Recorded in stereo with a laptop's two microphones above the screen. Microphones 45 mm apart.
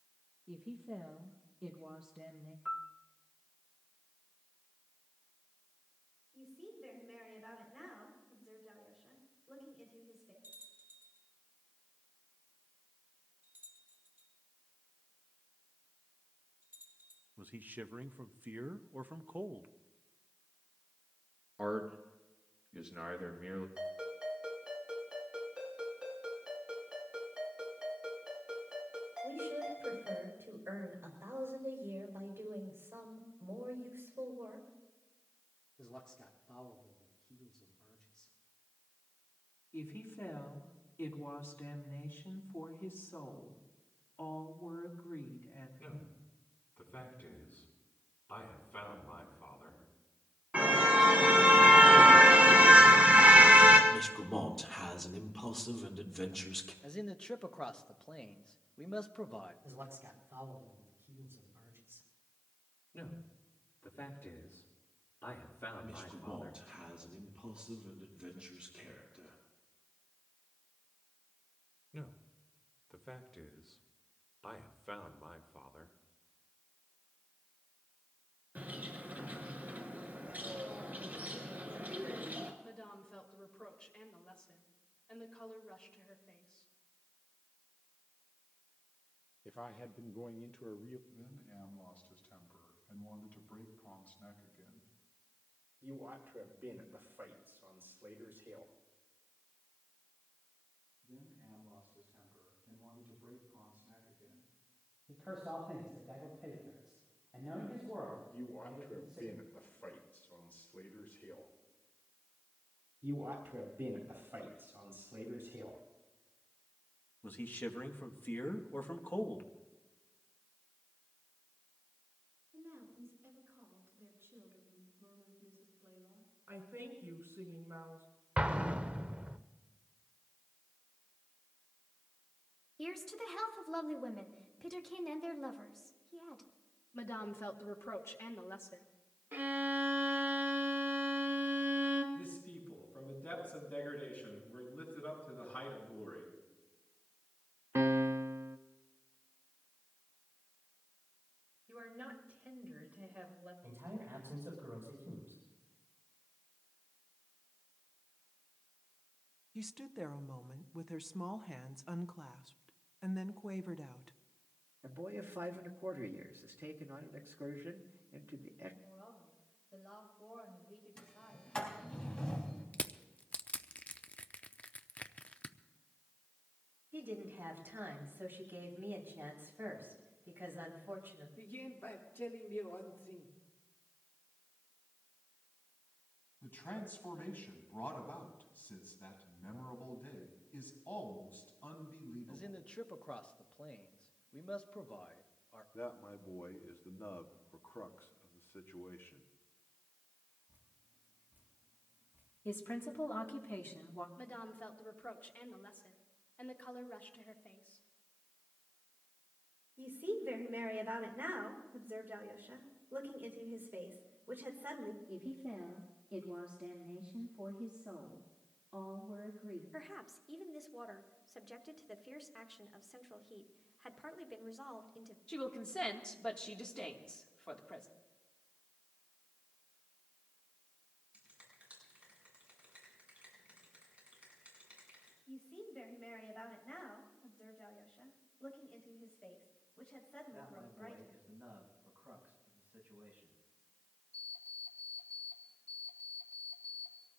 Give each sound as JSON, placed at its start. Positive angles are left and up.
{"t": 0.5, "sound": "a woman speaking", "side_deg": -15, "distance_m": 1.3}
{"t": 2.6, "sound": "a piano", "side_deg": -5, "distance_m": 0.6}
{"t": 6.3, "sound": "a woman speaking", "side_deg": -5, "distance_m": 5.0}
{"t": 10.4, "sound": "a bell", "side_deg": -50, "distance_m": 3.0}
{"t": 17.4, "sound": "a man speaking", "side_deg": -40, "distance_m": 0.7}
{"t": 21.6, "sound": "a man speaking", "side_deg": -20, "distance_m": 1.6}
{"t": 23.8, "sound": "a ringtone", "side_deg": -15, "distance_m": 9.5}
{"t": 29.2, "sound": "a woman speaking", "side_deg": -75, "distance_m": 4.5}
{"t": 35.8, "sound": "a man speaking", "side_deg": 20, "distance_m": 3.0}
{"t": 39.7, "sound": "a woman speaking", "side_deg": 75, "distance_m": 2.5}
{"t": 45.8, "sound": "a man speaking", "side_deg": 50, "distance_m": 7.0}
{"t": 50.5, "sound": "a car horn", "side_deg": -30, "distance_m": 5.5}
{"t": 53.9, "sound": "a man speaking", "side_deg": 10, "distance_m": 3.5}
{"t": 56.8, "sound": "a man speaking", "side_deg": 20, "distance_m": 1.2}
{"t": 59.6, "sound": "a man speaking", "side_deg": -70, "distance_m": 4.5}
{"t": 62.9, "sound": "a man speaking", "side_deg": 75, "distance_m": 3.0}
{"t": 65.8, "sound": "a man speaking", "side_deg": -25, "distance_m": 3.0}
{"t": 71.9, "sound": "a man speaking", "side_deg": 0, "distance_m": 1.0}
{"t": 78.5, "sound": "a bird", "side_deg": -40, "distance_m": 3.0}
{"t": 82.6, "sound": "a woman speaking", "side_deg": 25, "distance_m": 4.0}
{"t": 89.5, "sound": "a man speaking", "side_deg": 25, "distance_m": 0.7}
{"t": 91.1, "sound": "a man speaking", "side_deg": 40, "distance_m": 4.5}
{"t": 95.8, "sound": "a man speaking", "side_deg": -55, "distance_m": 5.0}
{"t": 101.0, "sound": "a man speaking", "side_deg": -35, "distance_m": 10.0}
{"t": 105.1, "sound": "a man speaking", "side_deg": -10, "distance_m": 7.5}
{"t": 108.3, "sound": "a man speaking", "side_deg": 40, "distance_m": 4.5}
{"t": 113.0, "sound": "a man speaking", "side_deg": -80, "distance_m": 3.5}
{"t": 117.2, "sound": "a man speaking", "side_deg": 50, "distance_m": 1.7}
{"t": 122.5, "sound": "a woman speaking", "side_deg": -60, "distance_m": 9.5}
{"t": 126.5, "sound": "a woman speaking", "side_deg": -80, "distance_m": 5.5}
{"t": 128.4, "sound": "an explosion", "side_deg": -30, "distance_m": 0.9}
{"t": 132.8, "sound": "a woman speaking", "side_deg": 10, "distance_m": 2.5}
{"t": 136.9, "sound": "a woman speaking", "side_deg": 80, "distance_m": 1.7}
{"t": 139.3, "sound": "a violin", "side_deg": -60, "distance_m": 1.6}
{"t": 142.2, "sound": "a man speaking", "side_deg": 40, "distance_m": 8.5}
{"t": 147.8, "sound": "a piano", "side_deg": -70, "distance_m": 0.6}
{"t": 151.7, "sound": "a woman speaking", "side_deg": -35, "distance_m": 5.5}
{"t": 153.6, "sound": "a man speaking", "side_deg": -70, "distance_m": 7.5}
{"t": 159.6, "sound": "a woman speaking", "side_deg": -5, "distance_m": 0.7}
{"t": 164.8, "sound": "a man speaking", "side_deg": -80, "distance_m": 1.7}
{"t": 168.8, "sound": "a woman speaking", "side_deg": 10, "distance_m": 6.5}
{"t": 171.0, "sound": "a sliding door", "side_deg": 25, "distance_m": 4.5}
{"t": 172.7, "sound": "crushing", "side_deg": 35, "distance_m": 0.6}
{"t": 176.9, "sound": "a woman speaking", "side_deg": -55, "distance_m": 5.5}
{"t": 181.4, "sound": "a man speaking", "side_deg": 65, "distance_m": 3.0}
{"t": 186.4, "sound": "a man speaking", "side_deg": 50, "distance_m": 7.5}
{"t": 192.3, "sound": "a man speaking", "side_deg": 25, "distance_m": 0.8}
{"t": 195.7, "sound": "a man speaking", "side_deg": 65, "distance_m": 1.4}
{"t": 200.5, "sound": "dripping", "side_deg": -50, "distance_m": 6.0}
{"t": 202.4, "sound": "a woman speaking", "side_deg": 65, "distance_m": 2.0}
{"t": 204.2, "sound": "a woman speaking", "side_deg": 35, "distance_m": 1.2}
{"t": 209.8, "sound": "a woman speaking", "side_deg": -55, "distance_m": 3.0}
{"t": 215.1, "sound": "a woman speaking", "side_deg": -30, "distance_m": 2.5}
{"t": 219.7, "sound": "a woman speaking", "side_deg": -5, "distance_m": 0.9}
{"t": 225.3, "sound": "a woman speaking", "side_deg": 25, "distance_m": 2.5}
{"t": 231.1, "sound": "a finger snap", "side_deg": -30, "distance_m": 8.5}
{"t": 235.3, "sound": "a woman speaking", "side_deg": 25, "distance_m": 6.5}
{"t": 240.3, "sound": "a man speaking", "side_deg": -40, "distance_m": 6.5}
{"t": 244.1, "sound": "an alarm clock", "side_deg": 75, "distance_m": 4.0}